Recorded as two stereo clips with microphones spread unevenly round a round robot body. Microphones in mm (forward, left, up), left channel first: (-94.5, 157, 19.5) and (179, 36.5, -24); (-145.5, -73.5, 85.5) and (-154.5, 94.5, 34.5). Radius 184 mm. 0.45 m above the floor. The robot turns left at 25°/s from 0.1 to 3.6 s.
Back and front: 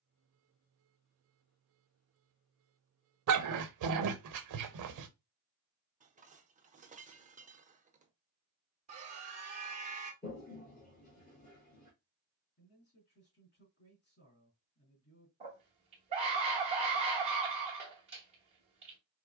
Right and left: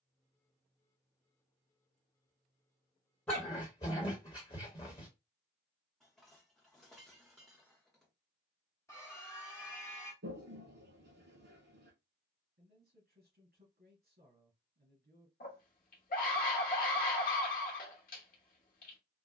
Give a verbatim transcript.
And then Sir Tristram took great sorrow, and endured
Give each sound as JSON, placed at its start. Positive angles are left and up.
{"t": 3.3, "sound": "a dog barking", "azimuth_deg": 0, "distance_m": 0.7}
{"t": 6.0, "sound": "dishes clattering", "azimuth_deg": 20, "distance_m": 0.8}
{"t": 8.9, "sound": "a scream", "azimuth_deg": 0, "distance_m": 0.9}
{"t": 10.2, "sound": "a toilet flushing", "azimuth_deg": 95, "distance_m": 3.0}
{"t": 12.6, "sound": "a man speaking", "azimuth_deg": 100, "distance_m": 3.0}
{"t": 15.4, "sound": "a scream", "azimuth_deg": -65, "distance_m": 0.9}